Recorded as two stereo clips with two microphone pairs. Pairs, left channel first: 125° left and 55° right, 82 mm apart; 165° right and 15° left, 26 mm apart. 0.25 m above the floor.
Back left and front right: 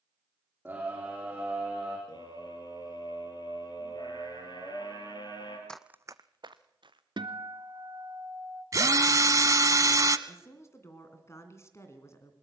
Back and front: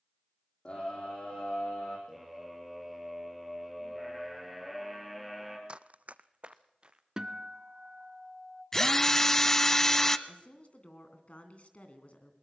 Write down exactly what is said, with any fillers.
As soon as the door of Gandhi's study was opened,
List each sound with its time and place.
0.7 s a scream: 125° right, 10 m; by 2.0 s 130° right, 10.5 m
2.1 s a scream: 100° left, 6 m
5.7 s running footsteps: 55° left, 0.5 m; by 7.0 s 40° right, 1.9 m
7.2 s a guitar: 50° right, 1.0 m
8.7 s a drill: 100° right, 0.7 m
10.3 s a woman speaking: 175° left, 2.5 m